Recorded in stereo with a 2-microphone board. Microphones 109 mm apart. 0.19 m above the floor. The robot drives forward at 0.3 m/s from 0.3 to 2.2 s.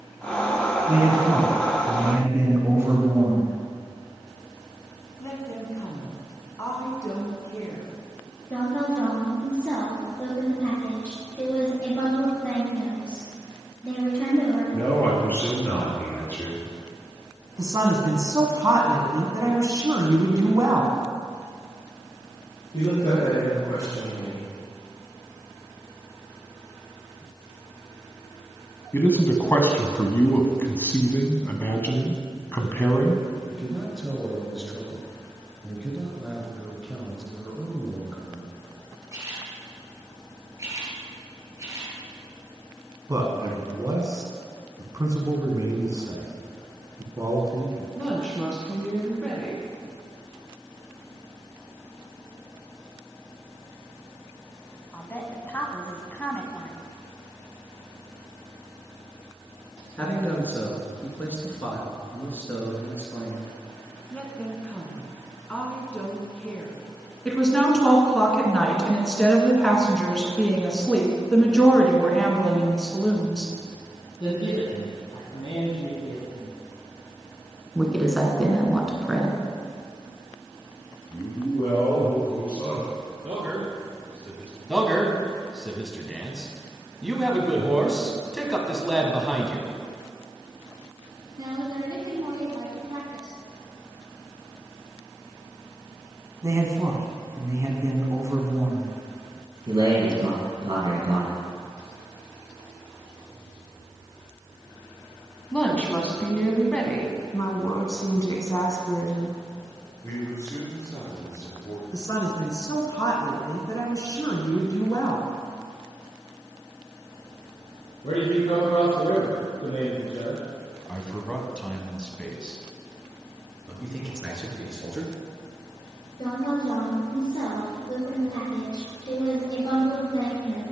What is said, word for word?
I had thought that I had been overborne. Let them come. I don't care. John John himself opened the package. It was a bundle of banknotes. They were turned over. No, I presume not, he answered. The sun has been so hot lately that I was sure you would do well. He looked at it and questioned me. It isn't a question for you of conceiving, imagining, comparing. I could not tell what was trouble. I could not laugh at her accounts of her own walk. But nevertheless, the principle remains the same. Equality. Lunch must come in ready. I'll bet the Papa was comic one. Having done so, he placed the file on the stove and exclaimed, Let them come. I don't care. It was now twelve o'clock at night, and instead of the passengers being asleep, the majority were ambling in the saloons. The given, like man to be given. Wicked as I've been, I want to pray. You do well, son. Dogger, Dogger, said Mister Dance, you have a good horse. Take up this lad behind you. Now, is there anything more you'd like to practice? They had fought, and they had been overborne. The ladies talked longer and longer. Lunch must be nearly ready. My world seems exasperated. We will soon tell. The sun has been so hot lately that I was sure you would do well. Where did you go across the river? demanded the judge. I forgot time and space. Don't you think it's nicer to be a soldier? John John himself opened the package. It was a bundle of banknotes.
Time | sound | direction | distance
0.9 | a man speaking | 20° right (ahead or behind) | 2 m
5.2 | a woman speaking | 30° left (ahead or behind) | 2.0 m
8.5 | a woman speaking | 20° left (ahead or behind) | 2.5 m
14.7 | a man speaking | 20° left (ahead or behind) | 2 m
17.6 | a woman speaking | 35° right (ahead or behind) | 1.5 m
22.7 | a man speaking | 60° left (ahead or behind) | 3.5 m
28.9 | a man speaking | 20° left (ahead or behind) | 1.0 m
33.5 | a man speaking | centre (ahead or behind) | 2.5 m
39.1 | a camera shutter | 25° right (ahead or behind) | 4 m
43.1 | a man speaking | 35° right (ahead or behind) | 1.5 m
48.0 | a woman speaking | 10° left (ahead or behind) | 1.7 m
54.9 | a woman speaking | 20° left (ahead or behind) | 1.0 m
60.0 | a man speaking | 20° left (ahead or behind) | 2 m
64.1 | a woman speaking | 15° left (ahead or behind) | 1.6 m
67.2 | a woman speaking | 5° left (ahead or behind) | 1.8 m
74.2 | a man speaking | 50° left (ahead or behind) | 1.6 m
77.8 | a woman speaking | 5° left (ahead or behind) | 1.6 m
81.1 | a man speaking | 55° left (ahead or behind) | 2.5 m
83.2 | a man speaking | 15° right (ahead or behind) | 2.5 m
84.7 | a man speaking | centre (ahead or behind) | 1.4 m
91.4 | a woman speaking | 45° right (ahead or behind) | 2.0 m
96.4 | a man speaking | 30° right (ahead or behind) | 1.5 m
99.7 | a man speaking | 55° right (ahead or behind) | 2.5 m
105.5 | a woman speaking | 10° left (ahead or behind) | 1.4 m
107.3 | a woman speaking | 35° left (ahead or behind) | 1.3 m
110.0 | a man speaking | 30° left (ahead or behind) | 3.5 m
111.9 | a woman speaking | 35° left (ahead or behind) | 1.8 m
118.0 | a man speaking | 65° left (ahead or behind) | 2.5 m
120.9 | a man speaking | 10° left (ahead or behind) | 1.2 m
123.7 | a man speaking | 5° right (ahead or behind) | 2 m
126.2 | a woman speaking | 50° left (ahead or behind) | 3.5 m